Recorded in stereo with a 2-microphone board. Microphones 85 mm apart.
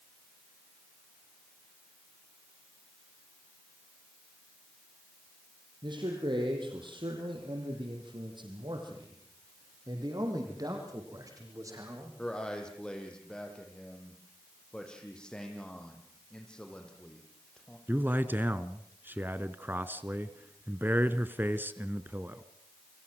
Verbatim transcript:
Mister Graves was certainly under the influence of morphine, and the only doubtful question was how... Her eyes blazed back at him, but she sang on, insolently. "Do lie down," she added crossly, and buried her face in the pillow.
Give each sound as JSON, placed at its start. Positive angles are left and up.
{"t": 5.8, "sound": "a man speaking", "side_deg": -65, "distance_m": 5.0}
{"t": 12.2, "sound": "a man speaking", "side_deg": 10, "distance_m": 5.0}
{"t": 17.9, "sound": "a man speaking", "side_deg": -25, "distance_m": 1.2}